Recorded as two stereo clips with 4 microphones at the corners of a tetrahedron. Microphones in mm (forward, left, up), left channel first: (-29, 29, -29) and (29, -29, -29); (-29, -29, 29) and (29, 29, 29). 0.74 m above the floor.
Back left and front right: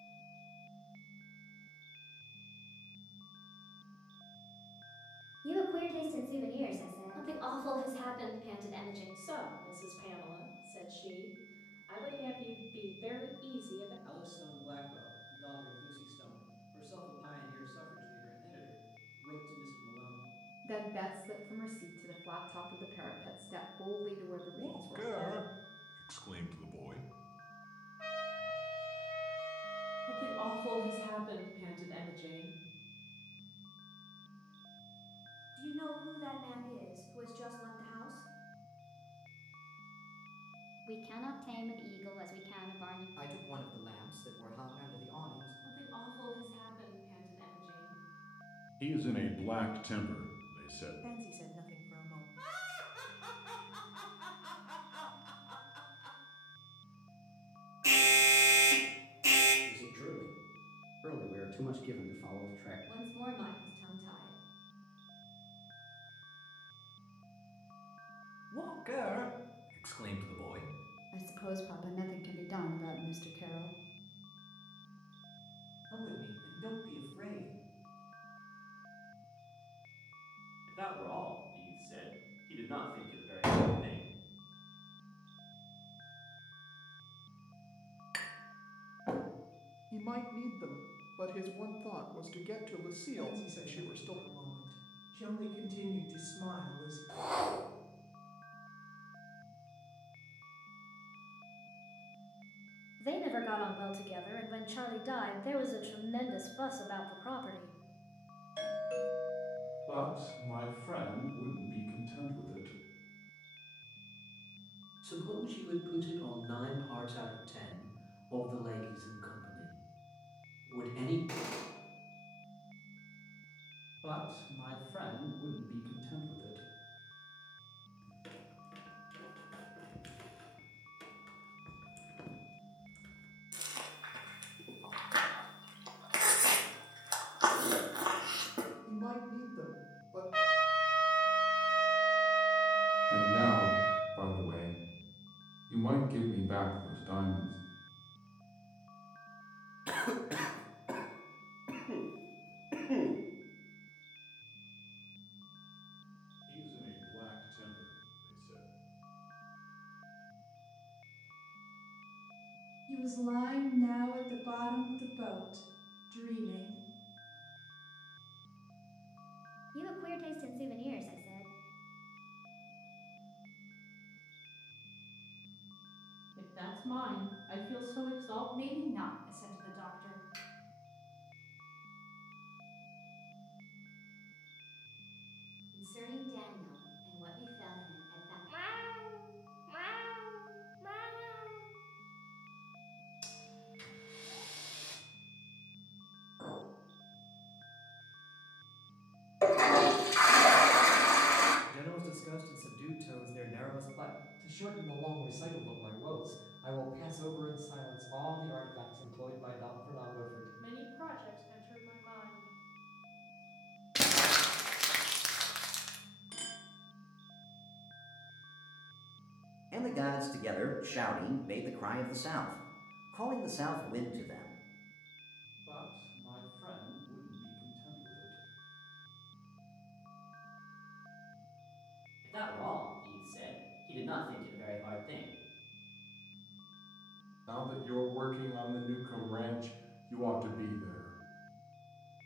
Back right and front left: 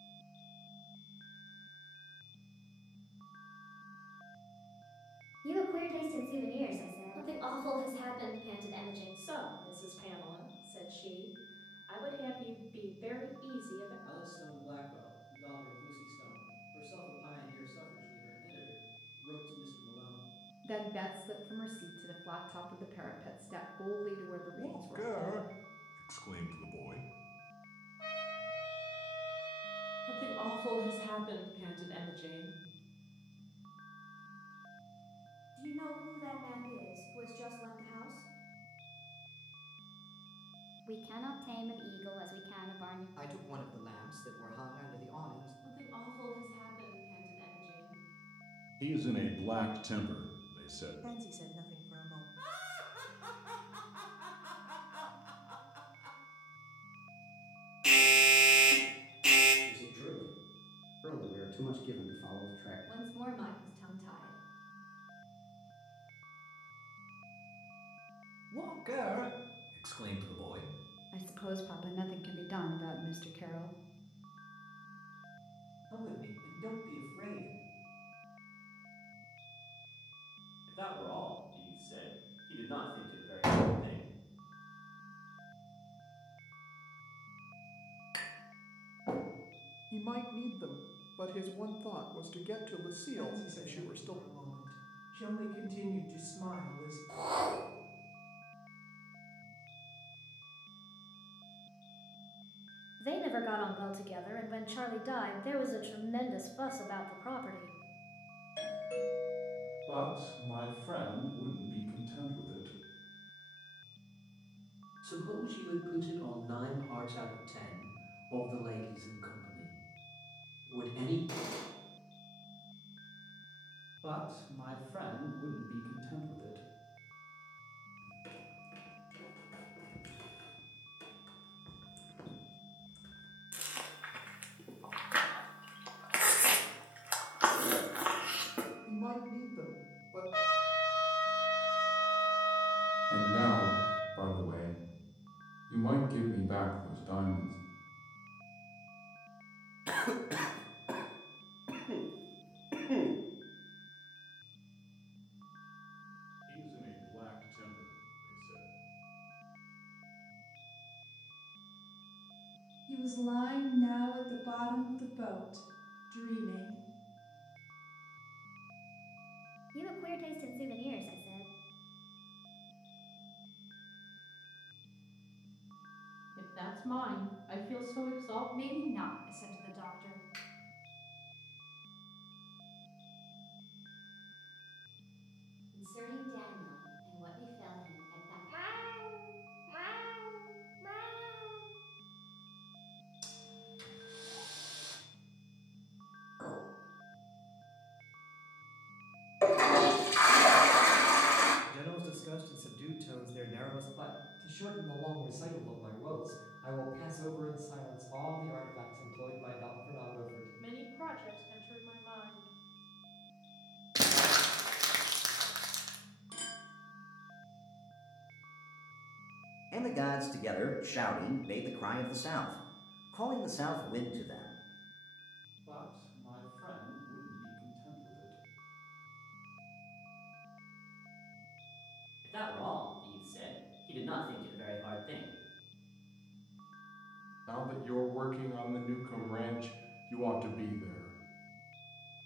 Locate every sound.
5.4 s a woman speaking: straight ahead, 0.9 m; by 7.2 s 10° right, 3 m
7.2 s a woman speaking: 35° left, 1.6 m
9.2 s a woman speaking: 25° right, 2.5 m
14.0 s a man speaking: 140° right, 1.3 m
20.6 s a woman speaking: 15° right, 0.5 m
24.6 s a man speaking: 125° right, 0.6 m
28.0 s a trumpet: 150° right, 1.3 m
30.1 s a woman speaking: 40° right, 0.9 m
35.6 s a woman speaking: 35° left, 0.8 m
40.9 s a woman speaking: 65° left, 0.5 m
43.2 s a man speaking: 115° left, 0.8 m
45.6 s a woman speaking: 70° left, 2 m
48.8 s a man speaking: 70° left, 0.6 m
51.0 s a woman speaking: 10° left, 0.5 m
52.4 s laughter: 60° left, 0.7 m
57.8 s an alarm: 35° right, 0.7 m
59.6 s a man speaking: 110° right, 1.4 m
61.0 s a man speaking: 155° right, 1.1 m
62.9 s a woman speaking: 55° right, 1.6 m
68.5 s a man speaking: 75° left, 0.7 m
71.1 s a woman speaking: 155° left, 0.6 m
75.9 s a man speaking: 75° left, 1.7 m
80.7 s a man speaking: 120° right, 1.5 m
83.4 s a door slam: 10° left, 1.0 m
88.1 s tapping: 140° right, 0.8 m
89.9 s a woman speaking: 175° right, 0.5 m
93.2 s a woman speaking: 20° right, 1.7 m
97.1 s a whoosh: 35° left, 0.7 m
103.0 s a woman speaking: 175° left, 0.6 m
108.6 s a doorbell: 95° right, 1.8 m
109.9 s a man speaking: 85° left, 1.6 m
115.0 s a man speaking: 40° left, 2 m
121.3 s a gunshot: 150° right, 1.5 m
124.0 s a man speaking: 90° left, 1.3 m
128.0 s a squeak: 140° right, 0.8 m
133.5 s chewing: 25° right, 0.5 m
138.9 s a woman speaking: 20° right, 2 m
140.3 s a trumpet: 150° right, 0.6 m
143.1 s a man speaking: 115° right, 1.4 m
149.9 s a cough: 5° right, 0.6 m
156.5 s a man speaking: 25° right, 1.9 m
162.9 s a woman speaking: 85° right, 1.7 m
169.7 s a woman speaking: 105° right, 0.5 m
176.4 s a woman speaking: 65° right, 1.2 m
178.5 s a woman speaking: 60° right, 1.0 m
180.3 s a finger snap: 55° right, 1.7 m
185.7 s a woman speaking: 25° left, 1.8 m
188.5 s a cat meowing: 20° left, 0.5 m
193.2 s breathing: 65° left, 0.7 m
196.4 s a clink: 40° right, 2.5 m
199.4 s a toilet flushing: 175° left, 0.7 m
201.7 s a man speaking: 95° left, 0.8 m
204.0 s a man speaking: 35° right, 2.5 m
210.6 s a woman speaking: 55° right, 1.7 m
213.9 s crumpling: 40° left, 0.6 m
216.3 s a clink: 145° right, 1.3 m
219.7 s a man speaking: 90° right, 0.6 m
225.7 s a man speaking: 65° left, 1.6 m
232.2 s a man speaking: 45° right, 2.5 m
237.5 s a man speaking: 60° right, 0.9 m